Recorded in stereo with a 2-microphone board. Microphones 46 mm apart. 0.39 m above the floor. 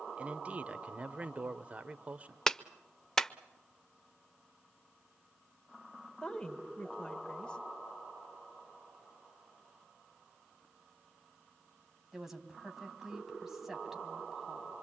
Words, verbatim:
and indeed I could never endure without repulsion. Fine, replied Grace. There was a perfectly perceptible pause.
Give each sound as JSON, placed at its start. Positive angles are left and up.
{"t": 0.2, "sound": "a man speaking", "side_deg": -25, "distance_m": 0.9}
{"t": 2.5, "sound": "a clap", "side_deg": 10, "distance_m": 0.6}
{"t": 6.2, "sound": "a woman speaking", "side_deg": 20, "distance_m": 1.4}
{"t": 12.1, "sound": "a woman speaking", "side_deg": -10, "distance_m": 3.0}